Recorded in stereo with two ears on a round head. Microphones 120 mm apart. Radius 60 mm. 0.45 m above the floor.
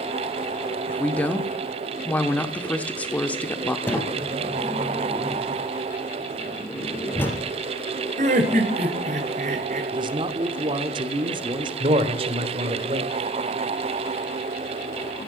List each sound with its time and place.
0.9 s a woman speaking: 10° left (ahead or behind), 0.8 m
3.9 s a sliding door: 15° left (ahead or behind), 2.5 m
8.2 s laughter: 60° right (ahead or behind), 2.5 m
9.9 s a man speaking: 35° right (ahead or behind), 0.8 m
11.8 s a man speaking: 40° right (ahead or behind), 1.5 m